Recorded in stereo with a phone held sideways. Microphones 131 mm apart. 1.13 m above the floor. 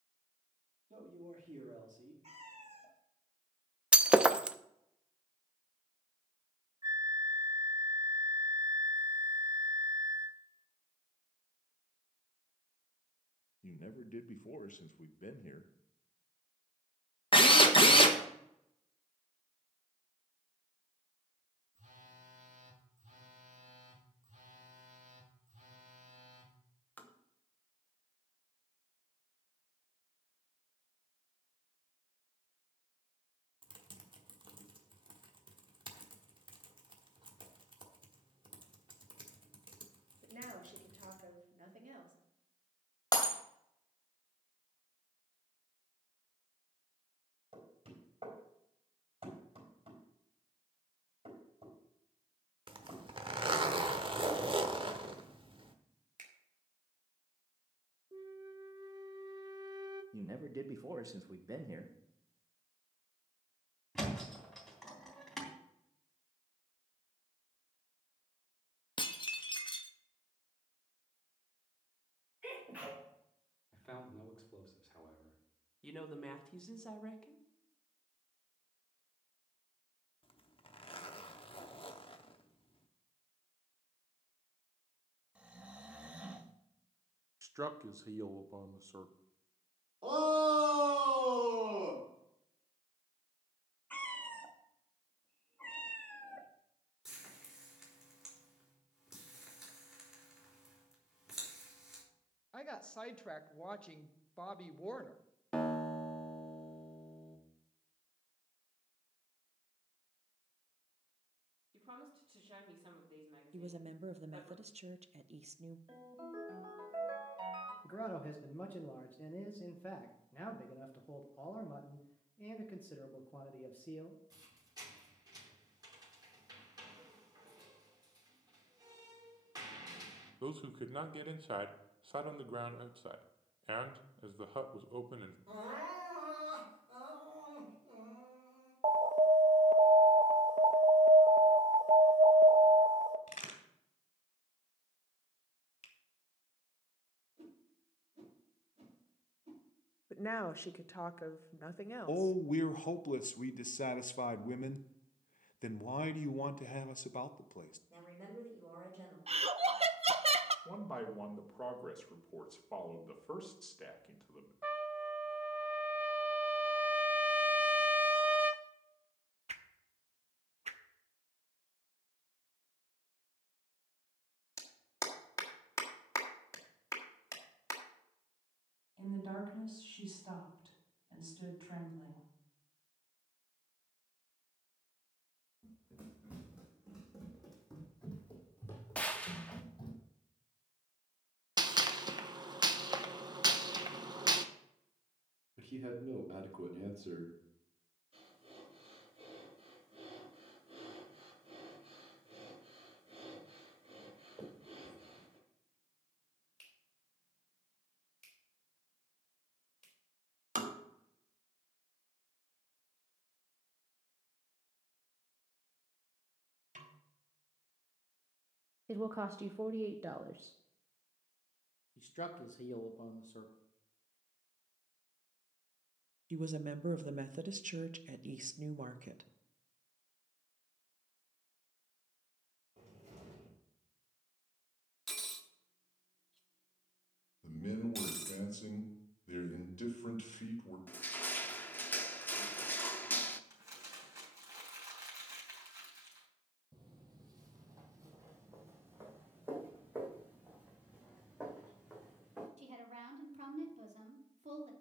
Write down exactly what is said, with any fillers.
So you are here, Elsie. You never did before since we've been here. But now she can talk of nothing else. You never did before since we've been here. I found no explosives, however. You know the Matthewses, I reckon? Struck his heel upon the circle. Oh! I got sidetracked watching Bobby Warner. You promised to show me some of these magazines. He was a member of the Methodist Church at East New. The grotto has been much enlarged and is, in fact, now big enough to hold all our mutton and a considerable quantity of seal. Those who could not get inside sat on the ground outside, and, as the hut was open and But now she could talk of nothing else. Oh, we're hopeless, we dissatisfied women. Then why do you want to have us about the place? Now remember that you are a gentleman. One by one, the progress reports followed the first stack into the... In the darkness, she stopped and stood trembling. But he had no adequate answer. It will cost you forty-eight dollars. He struck his heel upon the circle. He was a member of the Methodist Church at East New Market. The men were advancing, their indifferent feet were... She had a round and prominent bosom, full lips.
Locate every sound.
0.9 s a man speaking: 70° right (ahead or behind), 3 m
2.2 s a cat meowing: 55° right (ahead or behind), 2 m
3.9 s breaking glass: 10° right (ahead or behind), 0.5 m
6.8 s a flute: 35° right (ahead or behind), 0.9 m
13.6 s a man speaking: 80° left, 0.7 m
17.3 s a drill: 40° left (ahead or behind), 1.1 m
21.8 s a phone buzzing: 70° right (ahead or behind), 2 m
27.0 s tapping: 15° left (ahead or behind), 1.0 m
33.6 s typing on a keyboard: 40° right (ahead or behind), 1.3 m
40.2 s a woman speaking: 85° right, 2 m
43.1 s breaking glass: 30° left (ahead or behind), 2.0 m
47.5 s knocking: 45° right (ahead or behind), 3.5 m
52.7 s a zipper: 40° right (ahead or behind), 0.9 m
56.2 s a finger snap: 80° right, 1.8 m
58.1 s a flute: 30° right (ahead or behind), 0.7 m
60.1 s a man speaking: 25° right (ahead or behind), 0.8 m
64.0 s a thud: centre (ahead or behind), 3 m
69.0 s dishes clattering: 35° left (ahead or behind), 0.7 m
72.4 s a sneeze: 10° right (ahead or behind), 4.5 m
73.7 s a man speaking: 5° left (ahead or behind), 3 m
75.8 s a woman speaking: 5° left (ahead or behind), 1.2 m
80.2 s a zipper: 45° left (ahead or behind), 0.8 m
85.3 s snoring: 10° right (ahead or behind), 1.0 m
87.4 s a man speaking: 25° right (ahead or behind), 0.7 m
90.0 s a shout: 45° right (ahead or behind), 3 m
93.9 s a cat meowing: 15° left (ahead or behind), 1.1 m
97.0 s frying: 5° right (ahead or behind), 3.5 m
102.5 s a woman speaking: 5° left (ahead or behind), 0.8 m
105.5 s a guitar: 5° left (ahead or behind), 1.1 m
111.7 s a woman speaking: 45° right (ahead or behind), 3 m
113.5 s a woman speaking: 55° right (ahead or behind), 0.7 m
115.9 s a ringtone: 35° right (ahead or behind), 4 m
117.8 s a man speaking: 15° left (ahead or behind), 1.1 m
124.3 s a squeak: 30° right (ahead or behind), 2.5 m
130.4 s a man speaking: 45° right (ahead or behind), 0.8 m
135.5 s crying: 45° right (ahead or behind), 4.5 m
138.8 s an alarm: 70° right (ahead or behind), 0.6 m
143.3 s a crack: 70° left (ahead or behind), 1.7 m
145.8 s a finger snap: 60° left (ahead or behind), 1.1 m
147.4 s a whoosh: 55° right (ahead or behind), 2.5 m
150.1 s a woman speaking: 20° left (ahead or behind), 0.6 m
152.1 s a man speaking: 80° left, 0.6 m
157.9 s a woman speaking: 20° right (ahead or behind), 4.5 m
159.3 s laughter: 50° right (ahead or behind), 0.6 m
160.7 s a man speaking: 5° left (ahead or behind), 1.8 m
164.6 s a trumpet: 10° right (ahead or behind), 0.6 m
169.5 s a whoosh: 55° right (ahead or behind), 0.7 m
174.6 s a clap: 25° left (ahead or behind), 1.6 m
179.0 s a woman speaking: 40° right (ahead or behind), 5.5 m
185.6 s running footsteps: 15° right (ahead or behind), 3.5 m; by 189.9 s 35° left (ahead or behind), 2 m
188.9 s a gunshot: 10° left (ahead or behind), 0.8 m
191.6 s a gunshot: 35° right (ahead or behind), 0.7 m
195.6 s a man speaking: 55° right (ahead or behind), 2 m
198.1 s breathing: 50° right (ahead or behind), 5.5 m
204.4 s a finger snap: 5° left (ahead or behind), 3 m
210.6 s tapping: 85° right, 1.4 m
216.8 s a snare drum: 75° right (ahead or behind), 1.4 m
218.9 s a woman speaking: 20° right (ahead or behind), 0.5 m
222.0 s a man speaking: 70° left (ahead or behind), 0.9 m
226.3 s a woman speaking: 80° right, 0.7 m
232.8 s a cupboard door: 60° right (ahead or behind), 3.5 m
235.1 s cutlery clinking: centre (ahead or behind), 1.3 m
237.4 s a man speaking: 70° left (ahead or behind), 1.8 m
240.9 s crushing: 15° left (ahead or behind), 0.7 m
243.5 s crumpling: 25° right (ahead or behind), 3 m
246.7 s footsteps: 35° right (ahead or behind), 1.8 m; by 252.5 s 5° right (ahead or behind), 4 m
252.6 s a woman speaking: 60° right (ahead or behind), 2.5 m